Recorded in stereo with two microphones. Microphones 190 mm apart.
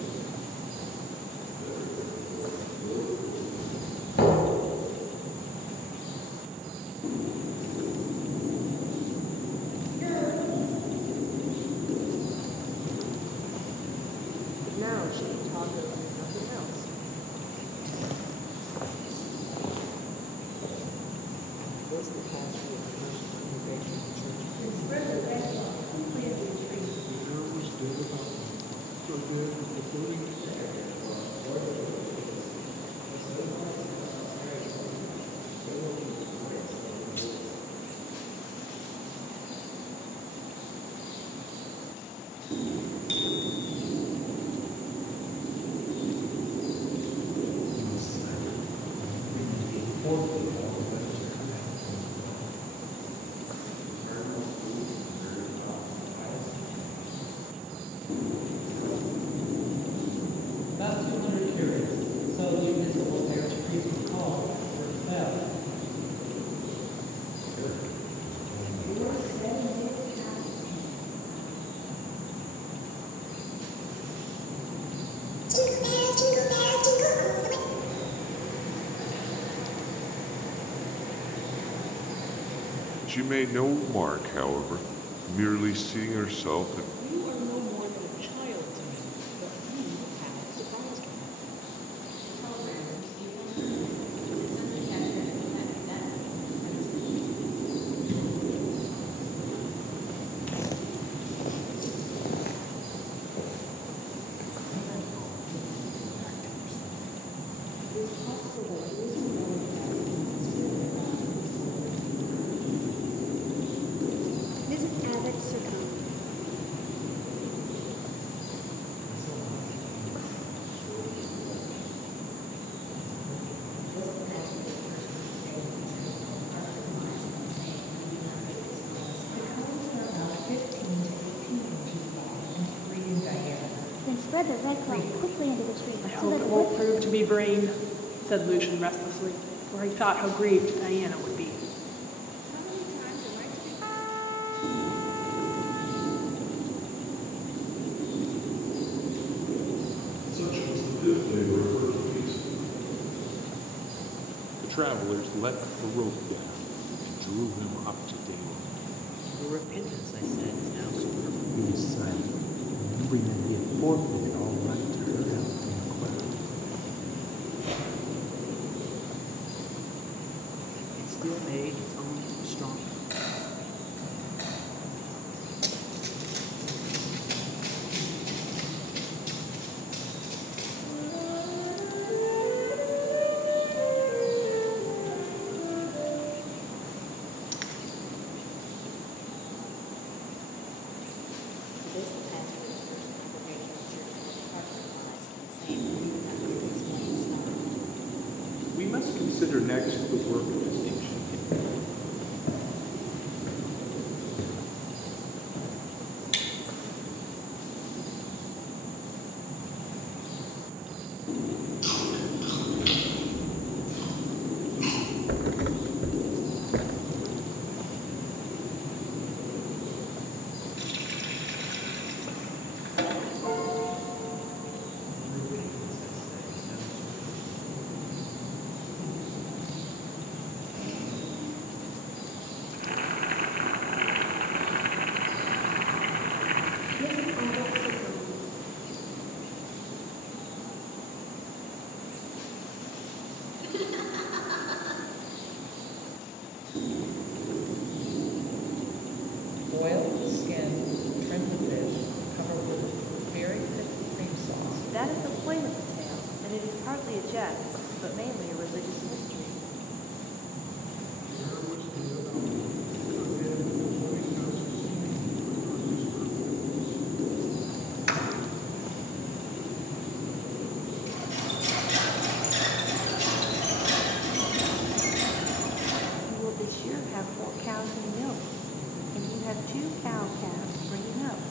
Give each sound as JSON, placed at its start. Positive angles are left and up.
{"t": 1.5, "sound": "a man speaking", "side_deg": 80, "distance_m": 7.5}
{"t": 3.5, "sound": "a doorbell", "side_deg": 60, "distance_m": 4.0}
{"t": 10.0, "sound": "a child speaking", "side_deg": 45, "distance_m": 3.0}
{"t": 14.7, "sound": "a woman speaking", "side_deg": -20, "distance_m": 1.3}
{"t": 17.9, "sound": "footsteps", "side_deg": -50, "distance_m": 1.1}
{"t": 21.8, "sound": "a woman speaking", "side_deg": 35, "distance_m": 1.3}
{"t": 24.6, "sound": "a woman speaking", "side_deg": 60, "distance_m": 4.0}
{"t": 27.1, "sound": "a man speaking", "side_deg": -30, "distance_m": 1.5}
{"t": 30.4, "sound": "a man speaking", "side_deg": 45, "distance_m": 6.5}
{"t": 37.2, "sound": "a clunk", "side_deg": 10, "distance_m": 1.3}
{"t": 43.1, "sound": "a bicycle bell", "side_deg": 80, "distance_m": 3.0}
{"t": 47.8, "sound": "a man speaking", "side_deg": 35, "distance_m": 3.0}
{"t": 54.0, "sound": "a man speaking", "side_deg": -50, "distance_m": 4.5}
{"t": 60.7, "sound": "a man speaking", "side_deg": 25, "distance_m": 4.0}
{"t": 67.6, "sound": "a man speaking", "side_deg": 50, "distance_m": 1.9}
{"t": 68.9, "sound": "a woman speaking", "side_deg": 75, "distance_m": 7.5}
{"t": 75.5, "sound": "singing", "side_deg": 45, "distance_m": 1.8}
{"t": 77.7, "sound": "boiling", "side_deg": 45, "distance_m": 5.5}
{"t": 83.1, "sound": "a man speaking", "side_deg": 0, "distance_m": 0.7}
{"t": 86.9, "sound": "a woman speaking", "side_deg": -45, "distance_m": 1.5}
{"t": 92.3, "sound": "a woman speaking", "side_deg": 25, "distance_m": 4.0}
{"t": 98.1, "sound": "a cough", "side_deg": -45, "distance_m": 4.0}
{"t": 100.5, "sound": "footsteps", "side_deg": 5, "distance_m": 0.6}
{"t": 104.7, "sound": "a man speaking", "side_deg": 5, "distance_m": 4.0}
{"t": 107.9, "sound": "a woman speaking", "side_deg": 25, "distance_m": 1.7}
{"t": 114.7, "sound": "a woman speaking", "side_deg": -45, "distance_m": 1.1}
{"t": 119.0, "sound": "a man speaking", "side_deg": 15, "distance_m": 1.9}
{"t": 123.8, "sound": "a woman speaking", "side_deg": 70, "distance_m": 4.5}
{"t": 129.3, "sound": "a woman speaking", "side_deg": 60, "distance_m": 2.5}
{"t": 134.1, "sound": "a woman speaking", "side_deg": 20, "distance_m": 0.9}
{"t": 136.0, "sound": "a woman speaking", "side_deg": 5, "distance_m": 1.2}
{"t": 142.5, "sound": "a woman speaking", "side_deg": -50, "distance_m": 1.7}
{"t": 143.8, "sound": "a trumpet", "side_deg": -15, "distance_m": 0.9}
{"t": 150.3, "sound": "a man speaking", "side_deg": 50, "distance_m": 7.5}
{"t": 154.6, "sound": "a man speaking", "side_deg": -30, "distance_m": 0.7}
{"t": 159.4, "sound": "a man speaking", "side_deg": 5, "distance_m": 1.1}
{"t": 161.6, "sound": "a man speaking", "side_deg": 20, "distance_m": 0.8}
{"t": 167.6, "sound": "a whoosh", "side_deg": -35, "distance_m": 2.5}
{"t": 171.0, "sound": "a man speaking", "side_deg": -5, "distance_m": 1.1}
{"t": 172.9, "sound": "a dropped coin", "side_deg": 10, "distance_m": 4.0}
{"t": 175.6, "sound": "running footsteps", "side_deg": -60, "distance_m": 1.0}
{"t": 180.8, "sound": "a flute", "side_deg": 30, "distance_m": 1.5}
{"t": 187.5, "sound": "a dropped coin", "side_deg": -85, "distance_m": 1.3}
{"t": 191.8, "sound": "a woman speaking", "side_deg": 40, "distance_m": 1.5}
{"t": 198.8, "sound": "a man speaking", "side_deg": 10, "distance_m": 1.2}
{"t": 201.5, "sound": "footsteps", "side_deg": 55, "distance_m": 2.5}
{"t": 206.3, "sound": "breaking glass", "side_deg": 75, "distance_m": 2.0}
{"t": 211.8, "sound": "chewing", "side_deg": 45, "distance_m": 5.5}
{"t": 215.3, "sound": "a thud", "side_deg": -70, "distance_m": 0.6}
{"t": 220.8, "sound": "a running tap", "side_deg": -75, "distance_m": 1.7}
{"t": 223.4, "sound": "a piano", "side_deg": 30, "distance_m": 4.5}
{"t": 225.2, "sound": "a man speaking", "side_deg": 5, "distance_m": 4.0}
{"t": 230.7, "sound": "a rattle", "side_deg": -45, "distance_m": 2.5}
{"t": 232.7, "sound": "boiling", "side_deg": -50, "distance_m": 1.0}
{"t": 237.0, "sound": "a woman speaking", "side_deg": -5, "distance_m": 2.0}
{"t": 243.6, "sound": "laughter", "side_deg": -30, "distance_m": 2.5}
{"t": 249.7, "sound": "a woman speaking", "side_deg": -65, "distance_m": 2.0}
{"t": 254.9, "sound": "a woman speaking", "side_deg": -10, "distance_m": 1.3}
{"t": 261.3, "sound": "a man speaking", "side_deg": 10, "distance_m": 4.0}
{"t": 268.1, "sound": "a clap", "side_deg": -60, "distance_m": 1.8}
{"t": 271.1, "sound": "cutlery clinking", "side_deg": -40, "distance_m": 4.5}
{"t": 276.2, "sound": "a woman speaking", "side_deg": 10, "distance_m": 1.4}